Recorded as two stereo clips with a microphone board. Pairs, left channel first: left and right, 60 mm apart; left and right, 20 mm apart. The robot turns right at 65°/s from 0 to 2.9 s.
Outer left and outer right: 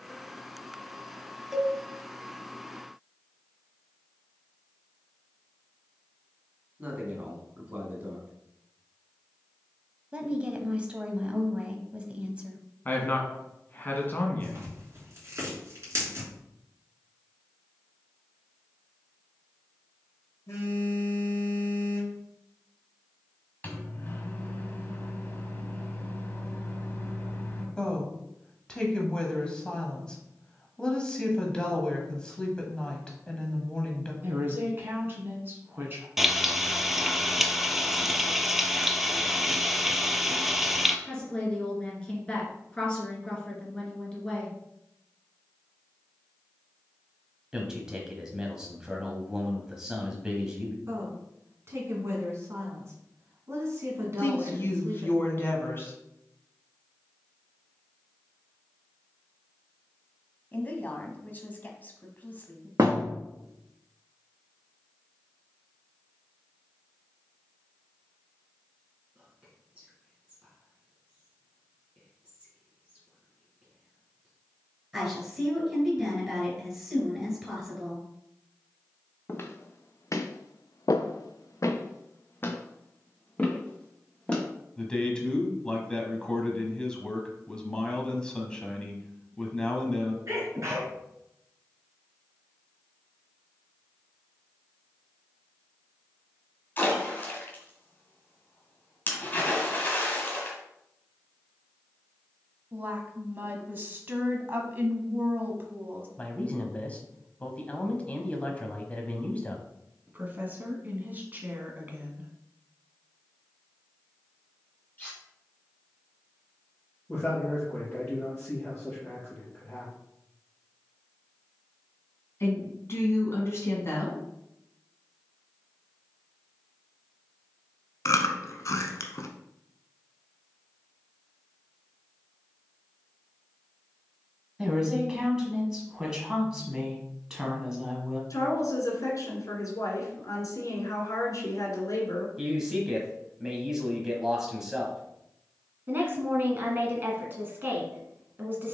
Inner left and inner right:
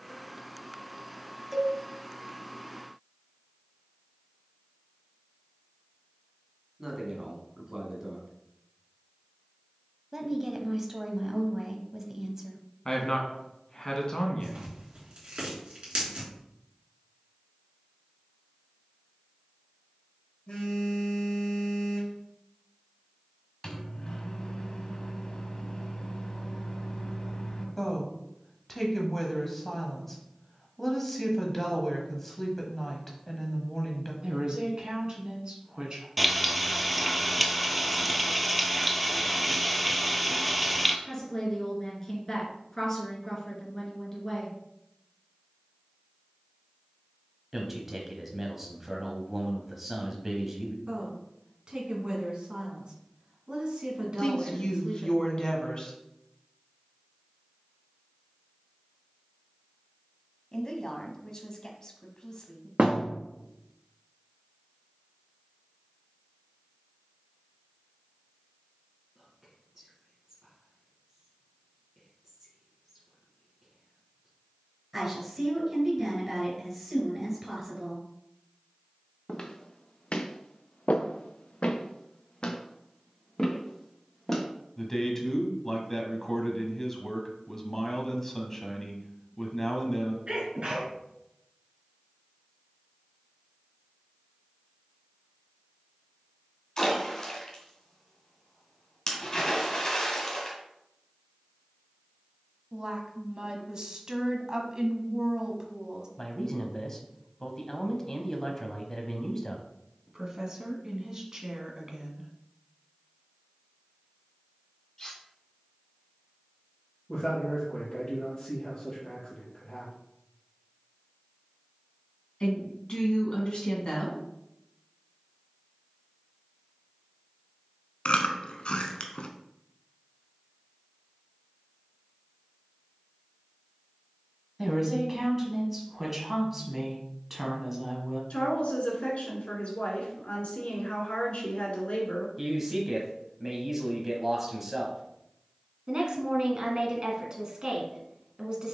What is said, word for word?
I have not had it on yet. Take him where there is silence. Let us see if a Delaware can sleep at night, and in the morning die. There is a countenance which... Presently the old man came back, crosser and gruffer than when he went away. Don't you take it as meddlesome for an old woman with a son as big as you. Oh, take him where there is silence. Let us see if a Delaware can sleep. Please use your endeavors. In the yard, which was kept scrupulously, look into its eyes. It sees what we can't. I shall see what can be done about it as soon as possible. The day, too, like that recorded in his work, was mild and sunshiny, with now and then a black mud was stirred up in whirlpools. By reason of this, both the element and the electrolyte that have been used up. Professor in his chair again. Without an earthquake, I do not see how such an accident could happen. And do you understand them? There is a countenance which haunts me, turn as I will. Charles's affection for his wife, on seeing how hard she had to labor. He who seeketh may easily get lost himself. The next morning I made an effort to escape, and was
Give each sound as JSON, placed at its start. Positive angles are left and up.
{"t": 1.5, "sound": "a cowbell", "side_deg": -5, "distance_m": 0.8}
{"t": 6.8, "sound": "a man speaking", "side_deg": -25, "distance_m": 1.9}
{"t": 10.1, "sound": "a woman speaking", "side_deg": -20, "distance_m": 1.0}
{"t": 12.8, "sound": "a man speaking", "side_deg": 30, "distance_m": 1.6}
{"t": 14.4, "sound": "tearing paper", "side_deg": -45, "distance_m": 3.0}
{"t": 20.5, "sound": "a phone buzzing", "side_deg": 50, "distance_m": 3.0}
{"t": 23.6, "sound": "a microwave", "side_deg": 35, "distance_m": 1.2}
{"t": 27.8, "sound": "a woman speaking", "side_deg": 15, "distance_m": 1.4}
{"t": 34.2, "sound": "a woman speaking", "side_deg": -35, "distance_m": 2.5}
{"t": 36.2, "sound": "frying", "side_deg": -5, "distance_m": 0.8}
{"t": 41.1, "sound": "a woman speaking", "side_deg": 20, "distance_m": 2.5}
{"t": 47.5, "sound": "a man speaking", "side_deg": -10, "distance_m": 1.0}
{"t": 50.9, "sound": "a woman speaking", "side_deg": -45, "distance_m": 2.5}
{"t": 54.2, "sound": "a woman speaking", "side_deg": 40, "distance_m": 1.7}
{"t": 60.5, "sound": "a woman speaking", "side_deg": 30, "distance_m": 1.2}
{"t": 62.8, "sound": "a thud", "side_deg": -70, "distance_m": 2.5}
{"t": 69.2, "sound": "whispering", "side_deg": -15, "distance_m": 2.0}
{"t": 74.9, "sound": "a woman speaking", "side_deg": -10, "distance_m": 3.5}
{"t": 79.3, "sound": "footsteps", "side_deg": 35, "distance_m": 1.4}
{"t": 84.8, "sound": "a man speaking", "side_deg": 15, "distance_m": 1.2}
{"t": 90.3, "sound": "a sneeze", "side_deg": -55, "distance_m": 3.5}
{"t": 96.8, "sound": "a splash", "side_deg": 30, "distance_m": 2.5}
{"t": 102.7, "sound": "a woman speaking", "side_deg": -35, "distance_m": 1.1}
{"t": 106.2, "sound": "a man speaking", "side_deg": 25, "distance_m": 1.0}
{"t": 110.1, "sound": "a woman speaking", "side_deg": -30, "distance_m": 1.7}
{"t": 115.0, "sound": "cutlery clinking", "side_deg": 30, "distance_m": 3.0}
{"t": 117.1, "sound": "a man speaking", "side_deg": 25, "distance_m": 3.0}
{"t": 122.4, "sound": "a woman speaking", "side_deg": 45, "distance_m": 2.5}
{"t": 128.1, "sound": "chewing", "side_deg": 60, "distance_m": 0.8}
{"t": 134.6, "sound": "a woman speaking", "side_deg": -10, "distance_m": 1.5}
{"t": 138.3, "sound": "a woman speaking", "side_deg": 65, "distance_m": 2.0}
{"t": 142.4, "sound": "a man speaking", "side_deg": -10, "distance_m": 1.1}
{"t": 145.9, "sound": "a woman speaking", "side_deg": -35, "distance_m": 1.7}